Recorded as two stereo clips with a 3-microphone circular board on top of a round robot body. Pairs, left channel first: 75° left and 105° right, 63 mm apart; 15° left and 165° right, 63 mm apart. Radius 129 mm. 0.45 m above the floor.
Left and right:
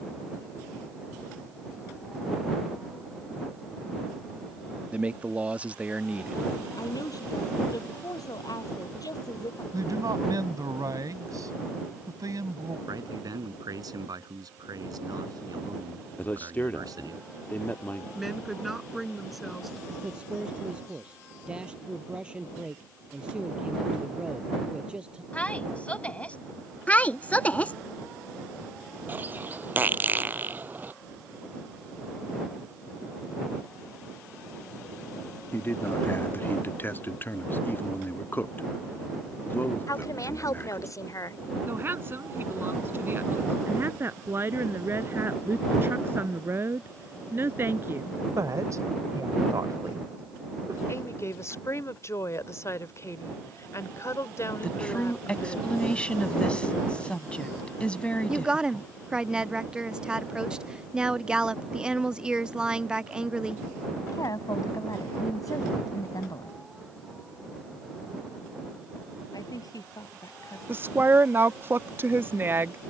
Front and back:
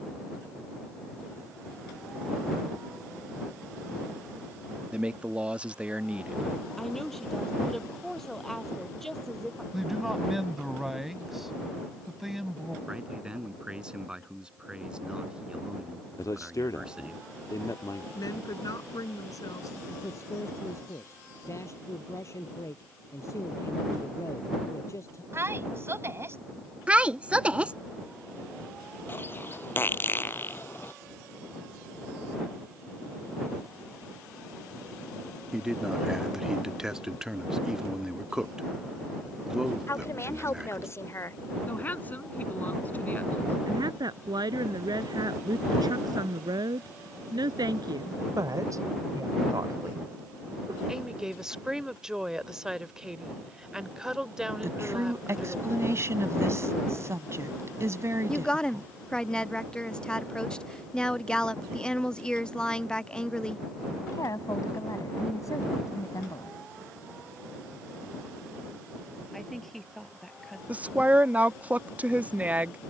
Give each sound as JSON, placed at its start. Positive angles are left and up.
{"t": 4.9, "sound": "a man speaking", "azimuth_deg": -130}
{"t": 6.8, "sound": "a woman speaking", "azimuth_deg": 100}
{"t": 9.7, "sound": "a man speaking", "azimuth_deg": -80}
{"t": 12.9, "sound": "a man speaking", "azimuth_deg": -90}
{"t": 16.2, "sound": "a man speaking", "azimuth_deg": 15}
{"t": 18.1, "sound": "a woman speaking", "azimuth_deg": -15}
{"t": 19.9, "sound": "a man speaking", "azimuth_deg": -30}
{"t": 25.3, "sound": "a woman speaking", "azimuth_deg": 145}
{"t": 26.9, "sound": "a woman speaking", "azimuth_deg": 130}
{"t": 29.1, "sound": "a bird", "azimuth_deg": -45}
{"t": 35.5, "sound": "a man speaking", "azimuth_deg": 115}
{"t": 39.9, "sound": "a woman speaking", "azimuth_deg": 55}
{"t": 41.7, "sound": "a woman speaking", "azimuth_deg": -50}
{"t": 43.7, "sound": "a woman speaking", "azimuth_deg": -160}
{"t": 48.4, "sound": "a woman speaking", "azimuth_deg": -140}
{"t": 50.9, "sound": "a woman speaking", "azimuth_deg": 115}
{"t": 54.6, "sound": "a woman speaking", "azimuth_deg": 150}
{"t": 58.3, "sound": "a woman speaking", "azimuth_deg": -45}
{"t": 64.1, "sound": "a woman speaking", "azimuth_deg": 45}
{"t": 69.3, "sound": "a woman speaking", "azimuth_deg": 100}
{"t": 70.7, "sound": "a woman speaking", "azimuth_deg": -120}